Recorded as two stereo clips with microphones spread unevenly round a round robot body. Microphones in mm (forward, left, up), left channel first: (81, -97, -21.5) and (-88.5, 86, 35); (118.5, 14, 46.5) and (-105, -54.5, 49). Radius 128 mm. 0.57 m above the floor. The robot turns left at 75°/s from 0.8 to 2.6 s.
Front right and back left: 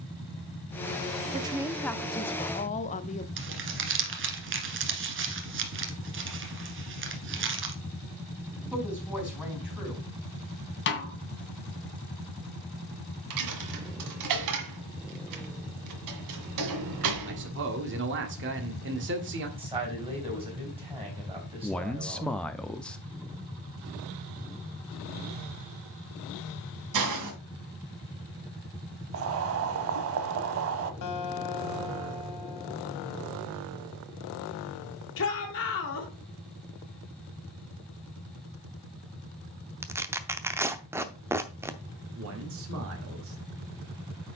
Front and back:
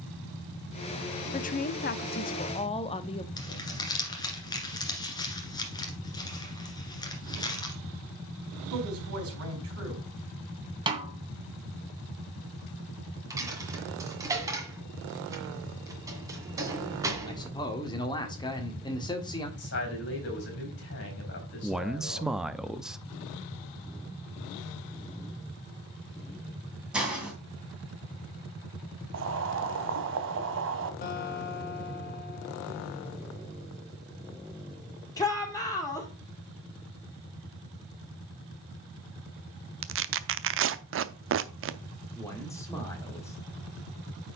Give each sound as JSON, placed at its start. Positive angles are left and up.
{"t": 1.3, "sound": "a woman speaking", "azimuth_deg": 60, "distance_m": 0.7}
{"t": 3.4, "sound": "crumpling", "azimuth_deg": 90, "distance_m": 1.6}
{"t": 8.7, "sound": "a woman speaking", "azimuth_deg": -140, "distance_m": 3.5}
{"t": 10.9, "sound": "a snare drum", "azimuth_deg": -90, "distance_m": 1.9}
{"t": 13.3, "sound": "a dropped coin", "azimuth_deg": 120, "distance_m": 1.8}
{"t": 17.2, "sound": "a man speaking", "azimuth_deg": 85, "distance_m": 1.7}
{"t": 19.6, "sound": "a man speaking", "azimuth_deg": 60, "distance_m": 4.5}
{"t": 21.6, "sound": "a man speaking", "azimuth_deg": -80, "distance_m": 0.7}
{"t": 26.9, "sound": "a hiss", "azimuth_deg": 110, "distance_m": 3.0}
{"t": 29.1, "sound": "boiling", "azimuth_deg": 155, "distance_m": 0.8}
{"t": 31.0, "sound": "a guitar", "azimuth_deg": -40, "distance_m": 1.5}
{"t": 35.2, "sound": "a shout", "azimuth_deg": -55, "distance_m": 2.0}
{"t": 39.8, "sound": "tearing paper", "azimuth_deg": -140, "distance_m": 0.7}
{"t": 42.1, "sound": "a man speaking", "azimuth_deg": 95, "distance_m": 2.5}